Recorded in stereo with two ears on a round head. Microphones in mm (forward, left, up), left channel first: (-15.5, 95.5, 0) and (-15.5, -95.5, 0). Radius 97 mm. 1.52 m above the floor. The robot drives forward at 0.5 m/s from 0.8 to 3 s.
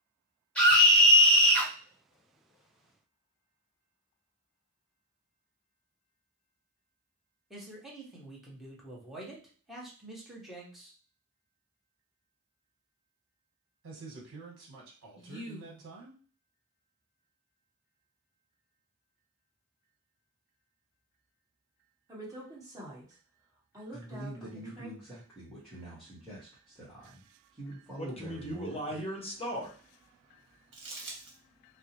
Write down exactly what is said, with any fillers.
Is there anything we can do to avoid it? Asked Mister Jenks. Has his appearance much altered you. in that time? From its open sides, I looked out that he would do exactly what you now suggest, said I. He would follow. What can we do? We'll lie here and starve.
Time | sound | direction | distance
0.6 | a scream | 5° left (ahead or behind) | 1.4 m
7.5 | a man speaking | centre (ahead or behind) | 0.9 m
13.8 | a man speaking | 65° right (ahead or behind) | 1.2 m
15.2 | a woman speaking | 20° left (ahead or behind) | 0.9 m
22.1 | a woman speaking | 15° right (ahead or behind) | 1.1 m
23.9 | a man speaking | centre (ahead or behind) | 1.0 m
28.0 | a man speaking | 30° left (ahead or behind) | 0.8 m
30.7 | crumpling | 60° right (ahead or behind) | 1.1 m